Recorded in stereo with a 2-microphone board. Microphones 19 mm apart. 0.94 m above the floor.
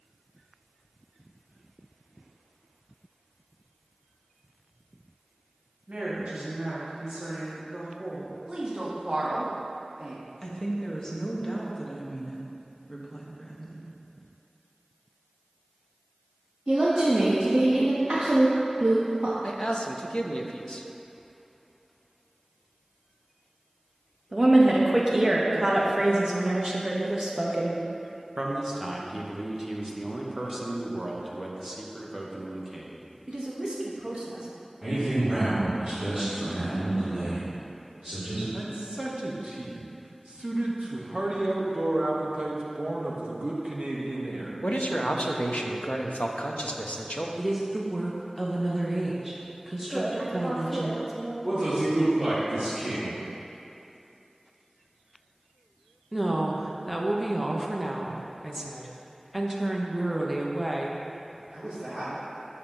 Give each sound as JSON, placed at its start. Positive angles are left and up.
{"t": 5.9, "sound": "a woman speaking", "side_deg": -60, "distance_m": 1.7}
{"t": 8.5, "sound": "a woman speaking", "side_deg": -40, "distance_m": 1.1}
{"t": 10.4, "sound": "a woman speaking", "side_deg": 25, "distance_m": 1.1}
{"t": 16.7, "sound": "a woman speaking", "side_deg": -60, "distance_m": 0.9}
{"t": 19.4, "sound": "a man speaking", "side_deg": 50, "distance_m": 0.6}
{"t": 24.3, "sound": "a woman speaking", "side_deg": -30, "distance_m": 1.0}
{"t": 28.4, "sound": "a man speaking", "side_deg": -20, "distance_m": 0.8}
{"t": 33.3, "sound": "a woman speaking", "side_deg": -45, "distance_m": 1.1}
{"t": 34.8, "sound": "a man speaking", "side_deg": -30, "distance_m": 2.5}
{"t": 38.5, "sound": "a man speaking", "side_deg": -55, "distance_m": 1.0}
{"t": 44.6, "sound": "a man speaking", "side_deg": 75, "distance_m": 0.7}
{"t": 47.4, "sound": "a woman speaking", "side_deg": -15, "distance_m": 0.7}
{"t": 49.9, "sound": "a woman speaking", "side_deg": 10, "distance_m": 1.4}
{"t": 51.4, "sound": "a man speaking", "side_deg": -60, "distance_m": 1.6}
{"t": 56.1, "sound": "a woman speaking", "side_deg": -15, "distance_m": 0.7}
{"t": 61.5, "sound": "a man speaking", "side_deg": -60, "distance_m": 2.5}